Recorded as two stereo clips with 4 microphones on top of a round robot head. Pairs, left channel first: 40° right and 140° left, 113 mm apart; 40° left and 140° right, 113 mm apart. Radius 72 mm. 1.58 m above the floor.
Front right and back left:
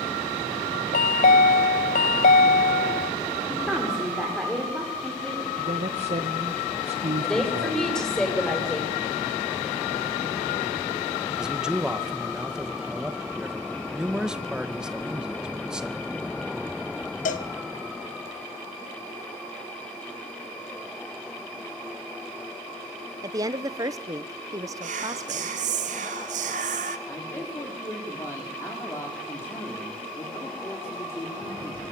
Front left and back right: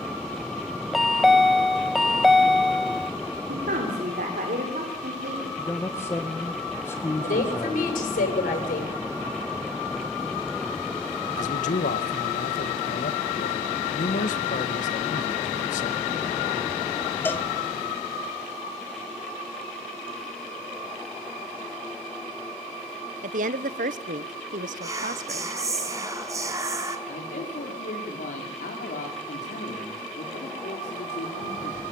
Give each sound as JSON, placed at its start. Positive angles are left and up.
{"t": 0.9, "sound": "a chime", "azimuth_deg": -50, "distance_m": 0.8}
{"t": 3.5, "sound": "a woman speaking", "azimuth_deg": -130, "distance_m": 5.0}
{"t": 5.6, "sound": "a man speaking", "azimuth_deg": 110, "distance_m": 1.8}
{"t": 7.2, "sound": "a woman speaking", "azimuth_deg": 45, "distance_m": 8.5}
{"t": 11.4, "sound": "a man speaking", "azimuth_deg": 55, "distance_m": 2.0}
{"t": 17.2, "sound": "a cowbell", "azimuth_deg": -35, "distance_m": 1.6}
{"t": 23.2, "sound": "a woman speaking", "azimuth_deg": -155, "distance_m": 1.0}
{"t": 24.8, "sound": "whispering", "azimuth_deg": 155, "distance_m": 2.5}
{"t": 27.1, "sound": "a man speaking", "azimuth_deg": 30, "distance_m": 4.5}